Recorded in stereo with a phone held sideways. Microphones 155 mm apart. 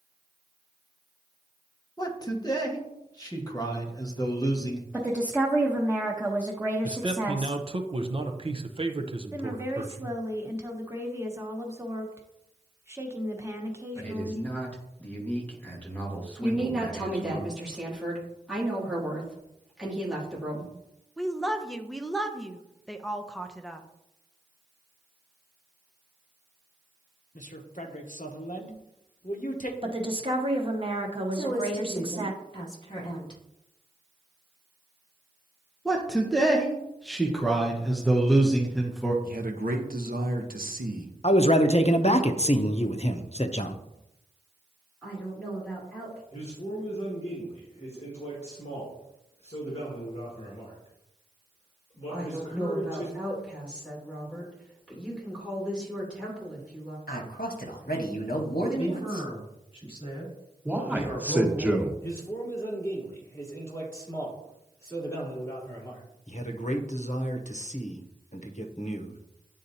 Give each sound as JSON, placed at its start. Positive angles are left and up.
{"t": 2.0, "sound": "a man speaking", "side_deg": 25, "distance_m": 1.0}
{"t": 4.9, "sound": "a woman speaking", "side_deg": -10, "distance_m": 0.8}
{"t": 6.8, "sound": "a man speaking", "side_deg": -35, "distance_m": 0.6}
{"t": 9.3, "sound": "a woman speaking", "side_deg": -15, "distance_m": 1.0}
{"t": 13.9, "sound": "a man speaking", "side_deg": 10, "distance_m": 1.5}
{"t": 16.4, "sound": "a woman speaking", "side_deg": -5, "distance_m": 2.0}
{"t": 21.2, "sound": "a woman speaking", "side_deg": 5, "distance_m": 0.6}
{"t": 27.4, "sound": "a man speaking", "side_deg": 55, "distance_m": 0.9}
{"t": 29.8, "sound": "a woman speaking", "side_deg": -35, "distance_m": 0.9}
{"t": 31.3, "sound": "a woman speaking", "side_deg": 30, "distance_m": 2.0}
{"t": 35.9, "sound": "a man speaking", "side_deg": 0, "distance_m": 0.7}
{"t": 39.2, "sound": "a man speaking", "side_deg": -70, "distance_m": 1.0}
{"t": 41.2, "sound": "a man speaking", "side_deg": 45, "distance_m": 0.6}
{"t": 45.0, "sound": "a woman speaking", "side_deg": 10, "distance_m": 3.5}
{"t": 46.3, "sound": "a man speaking", "side_deg": 45, "distance_m": 1.5}
{"t": 52.1, "sound": "a woman speaking", "side_deg": -5, "distance_m": 3.0}
{"t": 57.1, "sound": "a man speaking", "side_deg": 70, "distance_m": 1.3}
{"t": 58.8, "sound": "a man speaking", "side_deg": 40, "distance_m": 3.5}
{"t": 60.6, "sound": "a man speaking", "side_deg": -10, "distance_m": 1.0}
{"t": 62.0, "sound": "a man speaking", "side_deg": 20, "distance_m": 3.0}
{"t": 66.3, "sound": "a man speaking", "side_deg": 50, "distance_m": 0.8}